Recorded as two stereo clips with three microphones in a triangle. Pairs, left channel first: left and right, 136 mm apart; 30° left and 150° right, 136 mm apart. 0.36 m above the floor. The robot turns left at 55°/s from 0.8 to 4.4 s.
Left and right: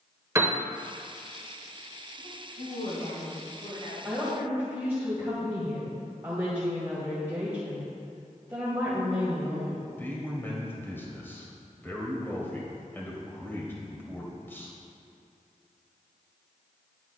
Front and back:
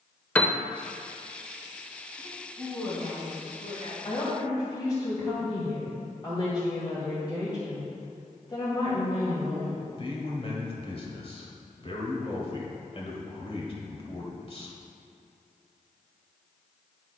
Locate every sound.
0.3 s a piano: 40° right, 0.5 m
2.2 s a woman speaking: 135° left, 3 m; by 4.0 s 35° left, 3 m
4.0 s a woman speaking: straight ahead, 1.9 m; by 9.9 s 20° right, 1.9 m
10.0 s a man speaking: 20° left, 1.8 m